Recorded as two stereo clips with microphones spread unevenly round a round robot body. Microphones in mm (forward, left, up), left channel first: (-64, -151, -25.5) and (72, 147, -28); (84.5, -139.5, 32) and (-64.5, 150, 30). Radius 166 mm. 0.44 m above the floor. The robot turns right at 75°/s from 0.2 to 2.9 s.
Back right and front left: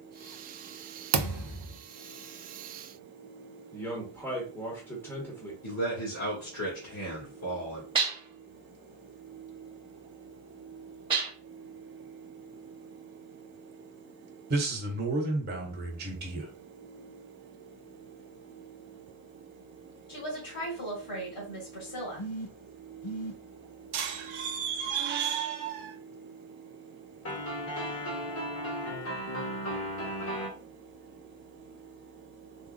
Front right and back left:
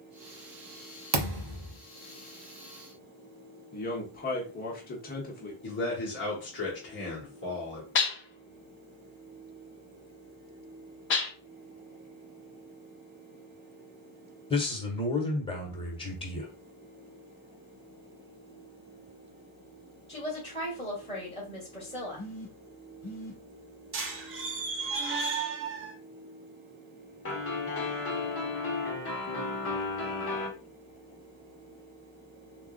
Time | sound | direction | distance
1.1 | a thud | 90° left | 1.5 m
3.7 | a man speaking | 35° right | 1.2 m
5.6 | a man speaking | 95° right | 1.5 m
8.0 | dishes clattering | 10° right | 1.2 m
14.5 | a man speaking | 10° left | 1.4 m
20.1 | a woman speaking | 140° right | 2.0 m
22.2 | a phone buzzing | 115° right | 1.0 m
23.9 | a squeak | 70° left | 1.0 m
27.2 | a piano | 90° right | 1.1 m